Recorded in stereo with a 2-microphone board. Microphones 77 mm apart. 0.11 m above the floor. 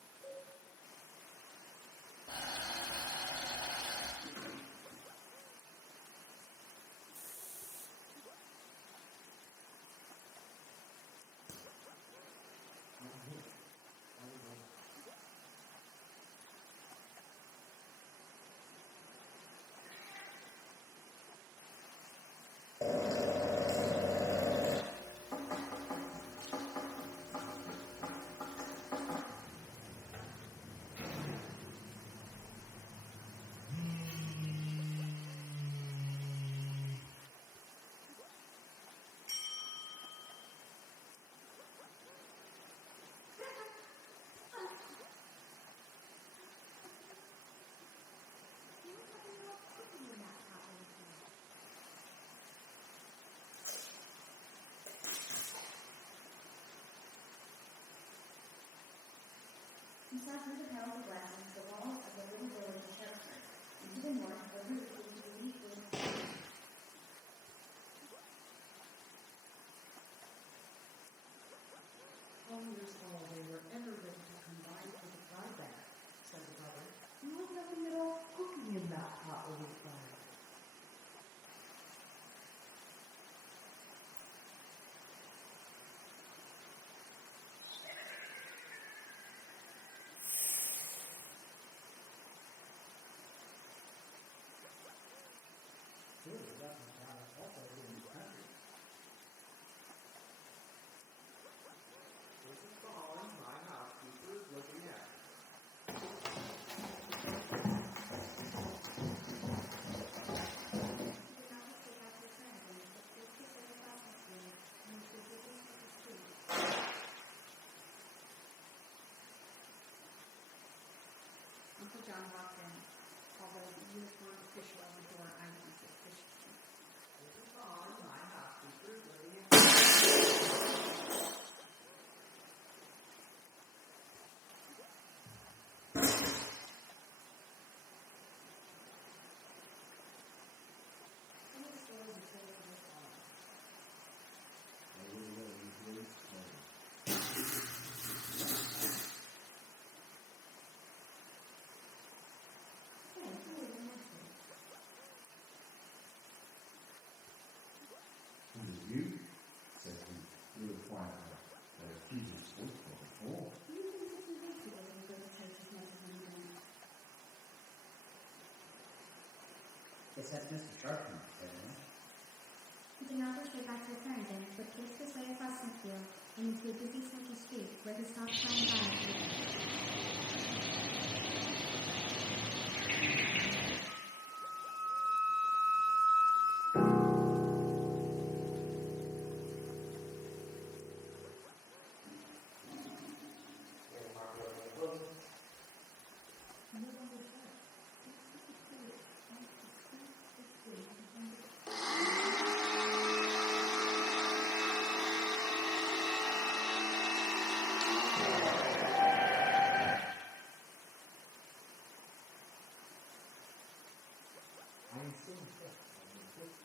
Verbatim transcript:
He saw through the panels of glass into the walls of the little village of Sharpsburg, and to the north, the roof was to be leafed with Twelve years old, they were ever ready to combine with the fry bag, said the brother. There was nothing at all cooking in that hot old fire. Surely that was also in the country. This is Colin, my housekeeper, is looking at me. Uncle John walked in, although the uniformed official on the door eyed him suspiciously. This is Colin, my housekeeper, is looking at me. You, said he, you will find that there are people spoke for before. Do you think this is wicked when you go to church as much as you don't? Yes, that's Mister Sharpton, said he. You can now just get back to your friend and put kids this way across the field and into a busy central street where he stopped flying by. I am still in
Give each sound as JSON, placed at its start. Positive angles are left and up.
{"t": 0.2, "sound": "a cowbell", "side_deg": 25, "distance_m": 4.0}
{"t": 2.3, "sound": "boiling", "side_deg": 85, "distance_m": 3.0}
{"t": 4.2, "sound": "a rattle", "side_deg": -25, "distance_m": 1.2}
{"t": 7.1, "sound": "a hiss", "side_deg": 0, "distance_m": 0.6}
{"t": 11.5, "sound": "a crack", "side_deg": 40, "distance_m": 1.6}
{"t": 13.0, "sound": "a man speaking", "side_deg": 45, "distance_m": 2.5}
{"t": 19.8, "sound": "a cat meowing", "side_deg": -25, "distance_m": 3.5}
{"t": 22.8, "sound": "a drill", "side_deg": 50, "distance_m": 0.8}
{"t": 24.9, "sound": "dripping", "side_deg": 45, "distance_m": 1.8}
{"t": 29.3, "sound": "a buzzer", "side_deg": -15, "distance_m": 1.8}
{"t": 33.6, "sound": "a phone buzzing", "side_deg": 80, "distance_m": 2.5}
{"t": 39.3, "sound": "a bell", "side_deg": -50, "distance_m": 1.0}
{"t": 43.4, "sound": "a gasp", "side_deg": -5, "distance_m": 1.9}
{"t": 48.8, "sound": "a woman speaking", "side_deg": 10, "distance_m": 1.2}
{"t": 53.5, "sound": "tape being pulled", "side_deg": 35, "distance_m": 1.6}
{"t": 55.5, "sound": "tearing paper", "side_deg": -70, "distance_m": 1.2}
{"t": 60.1, "sound": "a woman speaking", "side_deg": 60, "distance_m": 3.0}
{"t": 65.9, "sound": "a gunshot", "side_deg": -10, "distance_m": 0.7}
{"t": 72.4, "sound": "a woman speaking", "side_deg": 0, "distance_m": 2.0}
{"t": 75.3, "sound": "a woman speaking", "side_deg": 60, "distance_m": 2.5}
{"t": 77.2, "sound": "a woman speaking", "side_deg": -15, "distance_m": 1.6}
{"t": 84.2, "sound": "a ringtone", "side_deg": -30, "distance_m": 1.1}
{"t": 87.6, "sound": "laughter", "side_deg": 35, "distance_m": 1.4}
{"t": 90.2, "sound": "a whoosh", "side_deg": 25, "distance_m": 0.6}
{"t": 96.2, "sound": "a man speaking", "side_deg": 40, "distance_m": 1.7}
{"t": 102.4, "sound": "a woman speaking", "side_deg": -30, "distance_m": 1.5}
{"t": 105.9, "sound": "running footsteps", "side_deg": -20, "distance_m": 1.2}
{"t": 111.3, "sound": "a woman speaking", "side_deg": 30, "distance_m": 1.6}
{"t": 116.5, "sound": "a gunshot", "side_deg": -40, "distance_m": 3.0}
{"t": 121.8, "sound": "a woman speaking", "side_deg": 5, "distance_m": 1.5}
{"t": 127.2, "sound": "a woman speaking", "side_deg": 25, "distance_m": 2.0}
{"t": 129.5, "sound": "breaking glass", "side_deg": 0, "distance_m": 2.5}
{"t": 135.3, "sound": "a pop", "side_deg": -35, "distance_m": 1.1}
{"t": 141.5, "sound": "a woman speaking", "side_deg": -45, "distance_m": 2.5}
{"t": 144.9, "sound": "a man speaking", "side_deg": 50, "distance_m": 2.0}
{"t": 147.1, "sound": "writing", "side_deg": 0, "distance_m": 2.0}
{"t": 153.2, "sound": "a woman speaking", "side_deg": 65, "distance_m": 3.0}
{"t": 158.5, "sound": "a man speaking", "side_deg": 25, "distance_m": 2.5}
{"t": 163.7, "sound": "a woman speaking", "side_deg": 40, "distance_m": 1.5}
{"t": 170.2, "sound": "a man speaking", "side_deg": -40, "distance_m": 2.0}
{"t": 173.0, "sound": "a woman speaking", "side_deg": -5, "distance_m": 1.1}
{"t": 178.3, "sound": "a bird", "side_deg": 15, "distance_m": 1.2}
{"t": 183.9, "sound": "a flute", "side_deg": 0, "distance_m": 1.2}
{"t": 186.7, "sound": "a piano", "side_deg": 25, "distance_m": 1.1}
{"t": 192.0, "sound": "a toilet flushing", "side_deg": 65, "distance_m": 2.5}
{"t": 193.9, "sound": "writing", "side_deg": 80, "distance_m": 3.5}
{"t": 196.7, "sound": "a woman speaking", "side_deg": -35, "distance_m": 1.7}
{"t": 201.7, "sound": "a blender", "side_deg": 10, "distance_m": 1.5}
{"t": 208.2, "sound": "a shout", "side_deg": 60, "distance_m": 3.5}
{"t": 214.9, "sound": "a man speaking", "side_deg": 40, "distance_m": 2.0}